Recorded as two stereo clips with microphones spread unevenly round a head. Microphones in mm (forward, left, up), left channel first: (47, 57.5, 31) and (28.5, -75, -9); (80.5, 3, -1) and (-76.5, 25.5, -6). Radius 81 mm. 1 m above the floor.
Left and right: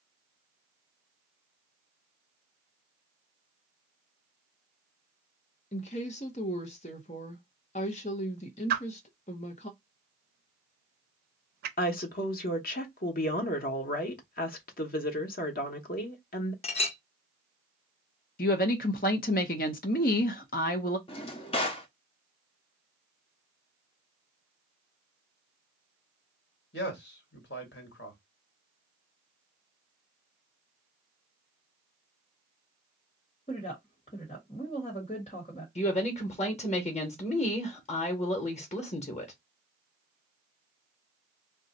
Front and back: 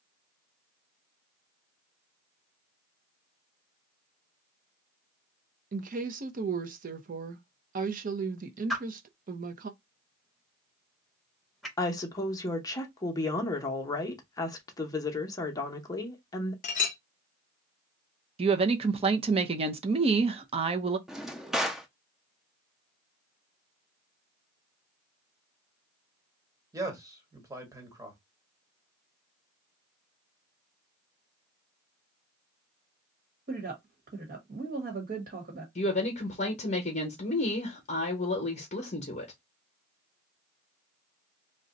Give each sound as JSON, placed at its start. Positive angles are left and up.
{"t": 5.7, "sound": "a woman speaking", "azimuth_deg": 135, "distance_m": 0.6}
{"t": 8.7, "sound": "a whoosh", "azimuth_deg": -95, "distance_m": 0.6}
{"t": 11.8, "sound": "a woman speaking", "azimuth_deg": 60, "distance_m": 0.8}
{"t": 16.6, "sound": "a clink", "azimuth_deg": 35, "distance_m": 0.6}
{"t": 18.4, "sound": "a woman speaking", "azimuth_deg": 120, "distance_m": 0.6}
{"t": 21.1, "sound": "a drawer", "azimuth_deg": 85, "distance_m": 0.5}
{"t": 26.7, "sound": "a man speaking", "azimuth_deg": 100, "distance_m": 1.4}
{"t": 33.5, "sound": "a woman speaking", "azimuth_deg": 140, "distance_m": 1.2}
{"t": 35.8, "sound": "a woman speaking", "azimuth_deg": 35, "distance_m": 0.9}